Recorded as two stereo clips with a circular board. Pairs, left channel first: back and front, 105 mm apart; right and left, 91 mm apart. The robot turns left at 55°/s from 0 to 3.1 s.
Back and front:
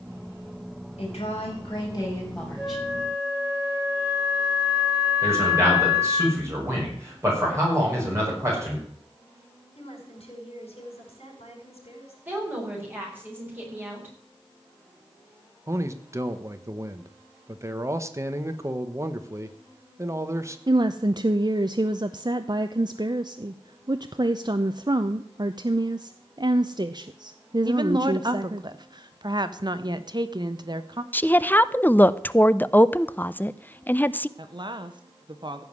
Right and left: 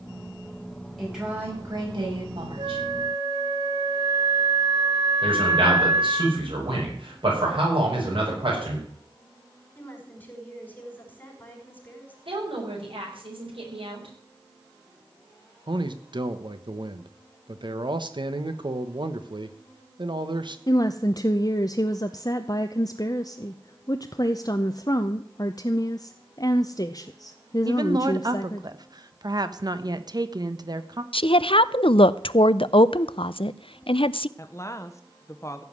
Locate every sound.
1.0 s a woman speaking: straight behind, 7 m; by 2.8 s 80° left, 7 m
2.6 s a flute: 80° left, 7 m; by 6.2 s 50° left, 7 m
5.2 s a man speaking: 65° left, 6.5 m
9.8 s a woman speaking: 160° right, 5.5 m
12.2 s a woman speaking: 75° left, 6 m
15.7 s a man speaking: 60° left, 1.3 m
20.7 s a woman speaking: 45° right, 0.6 m
27.6 s a woman speaking: 45° left, 1.0 m
31.1 s a woman speaking: 105° right, 0.5 m
34.4 s a woman speaking: 40° right, 0.9 m